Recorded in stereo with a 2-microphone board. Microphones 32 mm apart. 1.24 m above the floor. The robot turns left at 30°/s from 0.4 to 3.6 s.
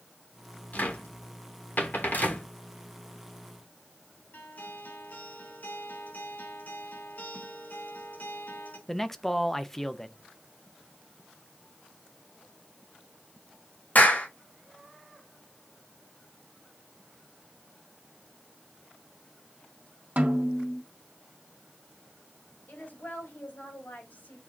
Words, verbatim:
The next ball I fielded. It is well he is not alive to see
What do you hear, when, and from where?
0.7 s a cupboard door: 50° left (ahead or behind), 1.3 m; by 2.5 s 60° left (ahead or behind), 1.3 m
4.3 s a guitar: 75° left (ahead or behind), 4 m
8.9 s a man speaking: 15° left (ahead or behind), 0.6 m
13.9 s a clap: 70° left (ahead or behind), 2 m
20.2 s a snare drum: 60° right (ahead or behind), 1.8 m
22.7 s a woman speaking: 85° left, 3.5 m